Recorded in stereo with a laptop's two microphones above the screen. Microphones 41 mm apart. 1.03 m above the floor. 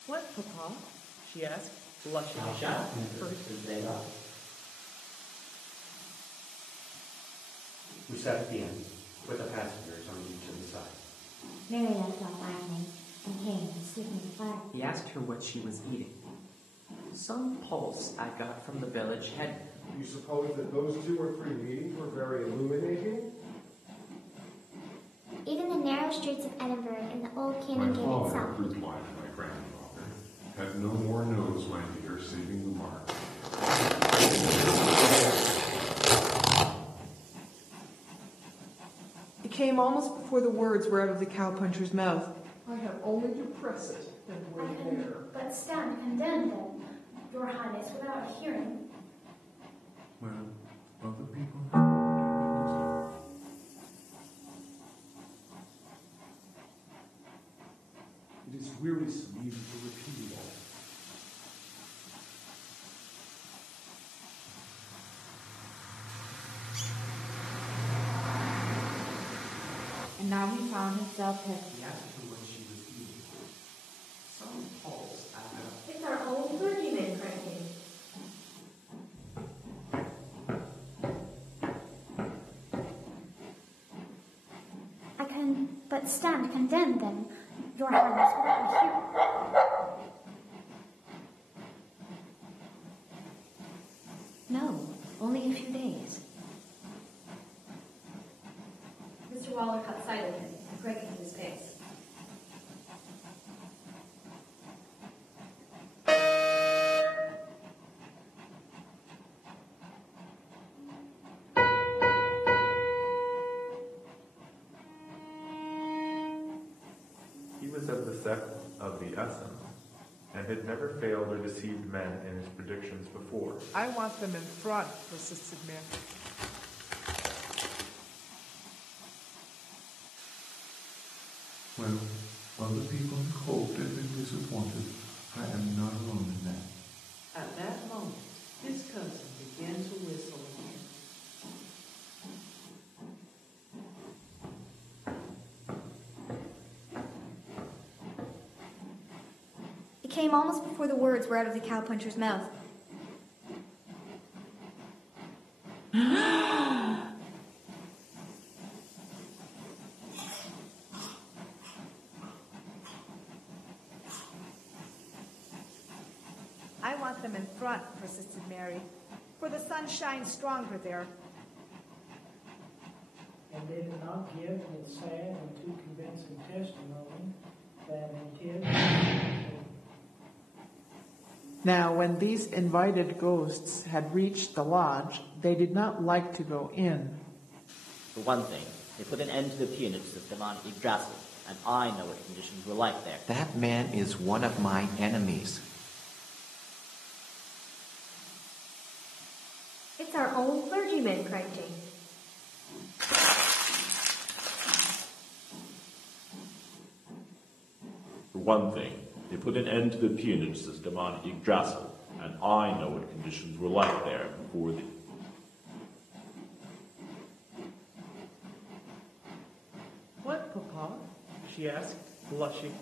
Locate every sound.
0.1 s a woman speaking: 65° left (ahead or behind), 0.9 m
2.4 s a man speaking: 75° right (ahead or behind), 4 m
8.1 s a man speaking: 70° left (ahead or behind), 3 m
11.7 s a woman speaking: 55° left (ahead or behind), 1.2 m
14.7 s a man speaking: 80° left, 0.9 m
19.9 s a man speaking: 80° left, 3.5 m
25.5 s a woman speaking: 10° left (ahead or behind), 1.2 m
27.7 s a man speaking: 35° left (ahead or behind), 1.5 m
33.1 s a zipper: 5° right (ahead or behind), 0.7 m
39.4 s a woman speaking: 25° left (ahead or behind), 0.6 m
42.7 s a woman speaking: 50° right (ahead or behind), 1.4 m
44.6 s a woman speaking: 85° right, 4.5 m
50.2 s a man speaking: 70° right (ahead or behind), 1.5 m
51.7 s a piano: 60° left (ahead or behind), 3.5 m
58.4 s a man speaking: 40° right (ahead or behind), 1.0 m
64.5 s a bird: 15° right (ahead or behind), 0.9 m
70.2 s a woman speaking: 50° right (ahead or behind), 1.1 m
71.7 s a man speaking: 80° right, 5.5 m
75.9 s a woman speaking: 75° right (ahead or behind), 3.5 m
79.2 s footsteps: 70° left (ahead or behind), 3 m; by 83.0 s 5° left (ahead or behind), 2 m
85.2 s a woman speaking: 65° right (ahead or behind), 0.8 m
87.9 s a dog barking: 15° left (ahead or behind), 1.2 m
94.5 s a woman speaking: 35° right (ahead or behind), 1.0 m
99.3 s a woman speaking: 65° right (ahead or behind), 3 m
106.1 s an alarm: 5° left (ahead or behind), 1.5 m
111.6 s a piano: 75° left (ahead or behind), 2.5 m
114.8 s a violin: 45° right (ahead or behind), 3.5 m
117.6 s a man speaking: 50° right (ahead or behind), 1.5 m
123.7 s a woman speaking: 15° right (ahead or behind), 0.7 m
125.9 s a crack: 15° left (ahead or behind), 0.6 m
131.8 s a man speaking: 5° right (ahead or behind), 1.0 m
137.3 s a woman speaking: 40° left (ahead or behind), 2 m
144.2 s footsteps: 65° right (ahead or behind), 2.5 m; by 148.5 s 25° right (ahead or behind), 3 m
150.0 s a woman speaking: 15° right (ahead or behind), 0.9 m
155.9 s a gasp: 5° left (ahead or behind), 0.6 m
160.1 s chewing: 85° right, 4 m
166.8 s a woman speaking: 30° right (ahead or behind), 0.7 m
173.5 s a man speaking: 60° right (ahead or behind), 2 m
178.6 s a door slam: 55° right (ahead or behind), 4.5 m
181.6 s a woman speaking: 60° left (ahead or behind), 0.6 m
188.2 s a man speaking: 50° right (ahead or behind), 0.7 m
193.3 s a man speaking: 15° right (ahead or behind), 0.6 m
200.0 s a woman speaking: 60° left (ahead or behind), 1.3 m
203.0 s crumpling: 65° right (ahead or behind), 0.8 m
208.3 s a man speaking: 25° right (ahead or behind), 0.8 m
213.8 s a splash: 15° right (ahead or behind), 2 m
220.2 s a woman speaking: 50° right (ahead or behind), 1.1 m